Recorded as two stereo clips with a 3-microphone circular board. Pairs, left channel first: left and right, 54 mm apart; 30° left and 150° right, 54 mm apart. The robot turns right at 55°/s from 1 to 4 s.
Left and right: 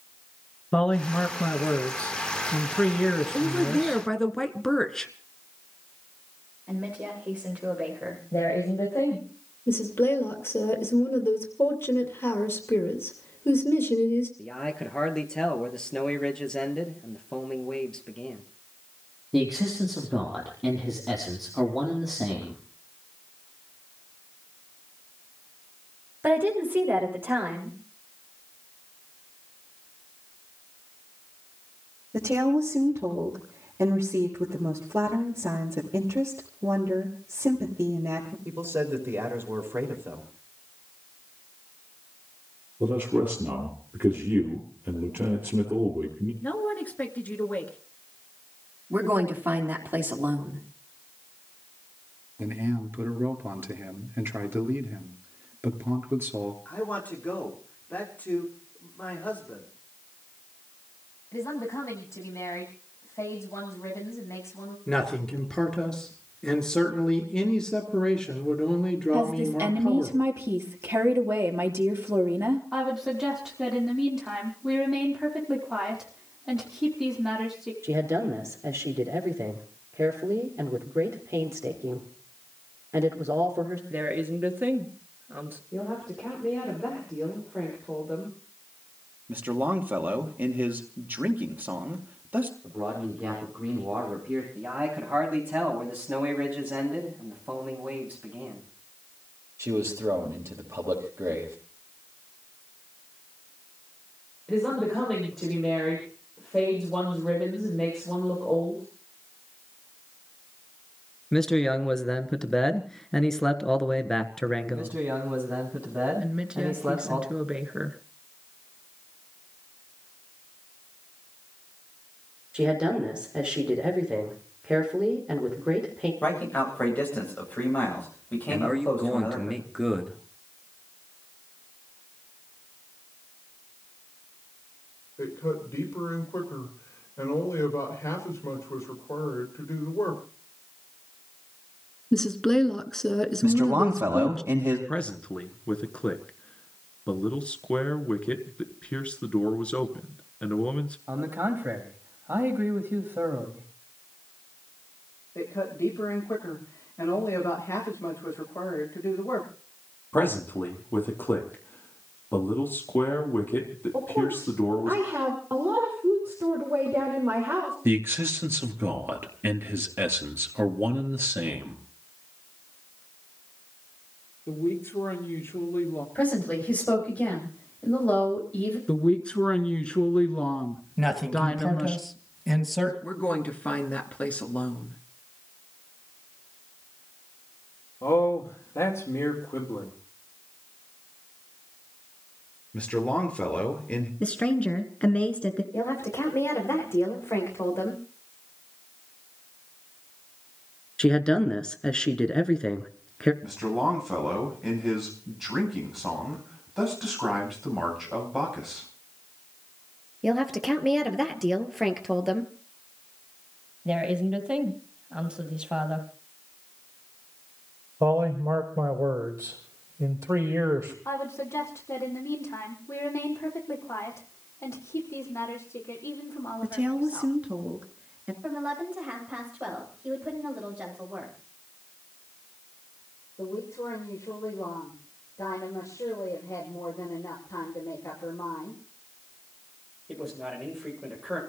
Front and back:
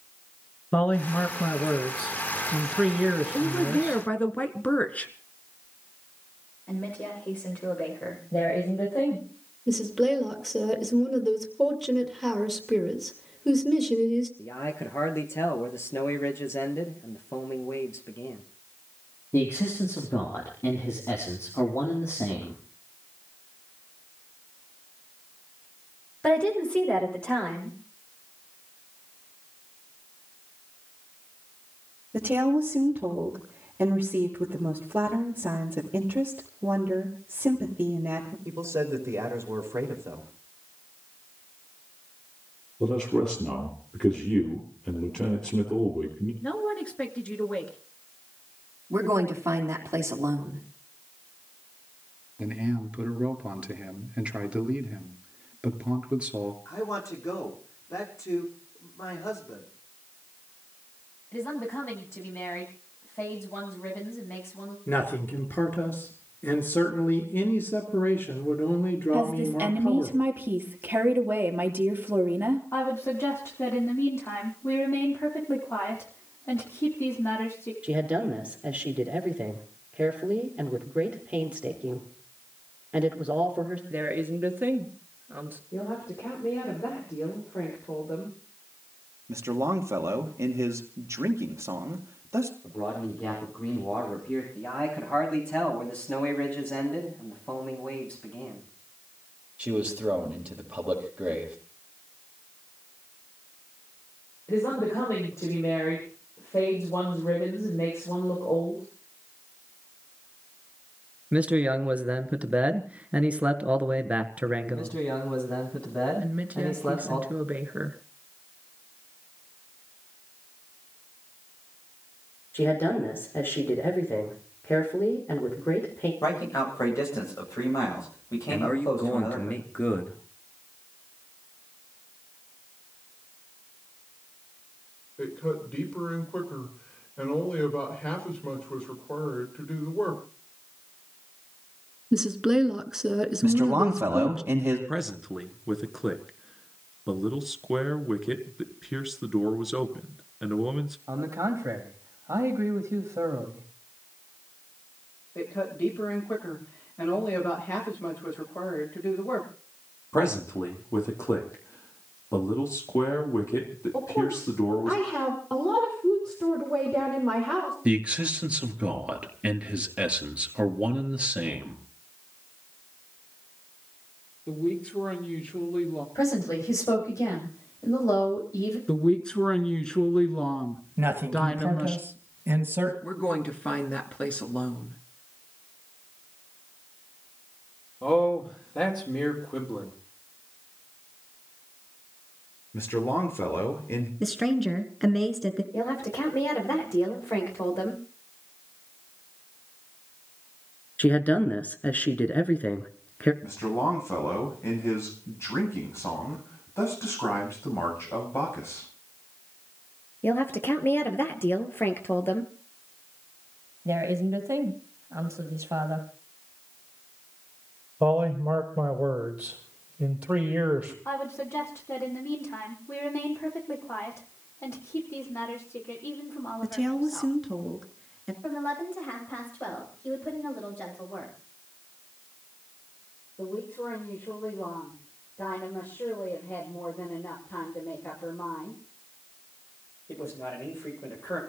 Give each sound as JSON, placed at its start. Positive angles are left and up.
{"t": 0.7, "sound": "a man speaking", "azimuth_deg": 60, "distance_m": 1.4}
{"t": 3.3, "sound": "a woman speaking", "azimuth_deg": -20, "distance_m": 1.1}
{"t": 6.7, "sound": "a woman speaking", "azimuth_deg": -30, "distance_m": 7.5}
{"t": 8.3, "sound": "a woman speaking", "azimuth_deg": 60, "distance_m": 6.0}
{"t": 9.7, "sound": "a woman speaking", "azimuth_deg": 115, "distance_m": 2.5}
{"t": 14.4, "sound": "a man speaking", "azimuth_deg": 15, "distance_m": 2.0}
{"t": 19.3, "sound": "a man speaking", "azimuth_deg": -5, "distance_m": 4.0}
{"t": 26.2, "sound": "a woman speaking", "azimuth_deg": -40, "distance_m": 6.0}
{"t": 32.1, "sound": "a woman speaking", "azimuth_deg": -100, "distance_m": 3.5}
{"t": 38.5, "sound": "a man speaking", "azimuth_deg": -125, "distance_m": 4.0}
{"t": 42.8, "sound": "a man speaking", "azimuth_deg": -45, "distance_m": 3.0}
{"t": 46.4, "sound": "a man speaking", "azimuth_deg": 75, "distance_m": 1.8}
{"t": 48.9, "sound": "a woman speaking", "azimuth_deg": -125, "distance_m": 3.5}
{"t": 52.4, "sound": "a man speaking", "azimuth_deg": -90, "distance_m": 2.5}
{"t": 56.6, "sound": "a man speaking", "azimuth_deg": 30, "distance_m": 5.5}
{"t": 61.3, "sound": "a woman speaking", "azimuth_deg": 65, "distance_m": 8.5}
{"t": 64.9, "sound": "a man speaking", "azimuth_deg": 20, "distance_m": 2.5}
{"t": 69.1, "sound": "a woman speaking", "azimuth_deg": -110, "distance_m": 3.0}
{"t": 72.7, "sound": "a woman speaking", "azimuth_deg": -10, "distance_m": 4.5}
{"t": 77.8, "sound": "a woman speaking", "azimuth_deg": -90, "distance_m": 3.5}
{"t": 83.9, "sound": "a woman speaking", "azimuth_deg": -120, "distance_m": 2.5}
{"t": 85.7, "sound": "a woman speaking", "azimuth_deg": 0, "distance_m": 7.0}
{"t": 89.3, "sound": "a man speaking", "azimuth_deg": -140, "distance_m": 2.5}
{"t": 92.6, "sound": "a man speaking", "azimuth_deg": -30, "distance_m": 6.0}
{"t": 94.5, "sound": "a man speaking", "azimuth_deg": -30, "distance_m": 9.5}
{"t": 99.6, "sound": "a man speaking", "azimuth_deg": -85, "distance_m": 4.5}
{"t": 104.5, "sound": "a woman speaking", "azimuth_deg": 5, "distance_m": 7.0}
{"t": 111.3, "sound": "a man speaking", "azimuth_deg": 165, "distance_m": 1.3}
{"t": 114.7, "sound": "a man speaking", "azimuth_deg": -35, "distance_m": 7.5}
{"t": 116.2, "sound": "a woman speaking", "azimuth_deg": -145, "distance_m": 1.5}
{"t": 122.5, "sound": "a woman speaking", "azimuth_deg": -20, "distance_m": 5.5}
{"t": 126.2, "sound": "a man speaking", "azimuth_deg": 25, "distance_m": 9.0}
{"t": 128.5, "sound": "a man speaking", "azimuth_deg": -5, "distance_m": 2.0}
{"t": 135.2, "sound": "a man speaking", "azimuth_deg": 90, "distance_m": 4.5}
{"t": 142.1, "sound": "a woman speaking", "azimuth_deg": 150, "distance_m": 1.1}
{"t": 143.4, "sound": "a man speaking", "azimuth_deg": -100, "distance_m": 4.5}
{"t": 144.9, "sound": "a man speaking", "azimuth_deg": 130, "distance_m": 1.4}
{"t": 151.1, "sound": "a man speaking", "azimuth_deg": -130, "distance_m": 3.5}
{"t": 155.3, "sound": "a man speaking", "azimuth_deg": 60, "distance_m": 9.0}
{"t": 160.1, "sound": "a man speaking", "azimuth_deg": 45, "distance_m": 3.5}
{"t": 163.9, "sound": "a woman speaking", "azimuth_deg": -45, "distance_m": 5.0}
{"t": 167.8, "sound": "a man speaking", "azimuth_deg": -95, "distance_m": 2.0}
{"t": 174.5, "sound": "a woman speaking", "azimuth_deg": 85, "distance_m": 2.5}
{"t": 176.2, "sound": "a woman speaking", "azimuth_deg": 25, "distance_m": 7.0}
{"t": 178.9, "sound": "a woman speaking", "azimuth_deg": 75, "distance_m": 1.4}
{"t": 181.0, "sound": "a man speaking", "azimuth_deg": 180, "distance_m": 2.0}
{"t": 183.0, "sound": "a woman speaking", "azimuth_deg": 65, "distance_m": 1.8}
{"t": 188.0, "sound": "a man speaking", "azimuth_deg": 85, "distance_m": 3.5}
{"t": 192.7, "sound": "a man speaking", "azimuth_deg": 30, "distance_m": 2.5}
{"t": 194.2, "sound": "a woman speaking", "azimuth_deg": 115, "distance_m": 1.4}
{"t": 195.7, "sound": "a woman speaking", "azimuth_deg": 55, "distance_m": 7.5}
{"t": 201.0, "sound": "a woman speaking", "azimuth_deg": 30, "distance_m": 1.2}
{"t": 203.4, "sound": "a man speaking", "azimuth_deg": -5, "distance_m": 8.5}
{"t": 210.2, "sound": "a woman speaking", "azimuth_deg": -5, "distance_m": 1.9}
{"t": 213.8, "sound": "a woman speaking", "azimuth_deg": -160, "distance_m": 2.5}
{"t": 218.0, "sound": "a man speaking", "azimuth_deg": -90, "distance_m": 4.5}
{"t": 221.1, "sound": "a woman speaking", "azimuth_deg": 60, "distance_m": 5.0}
{"t": 226.6, "sound": "a woman speaking", "azimuth_deg": -65, "distance_m": 1.8}
{"t": 228.4, "sound": "a woman speaking", "azimuth_deg": -25, "distance_m": 8.5}
{"t": 233.4, "sound": "a woman speaking", "azimuth_deg": 70, "distance_m": 7.5}
{"t": 240.1, "sound": "a man speaking", "azimuth_deg": -5, "distance_m": 8.0}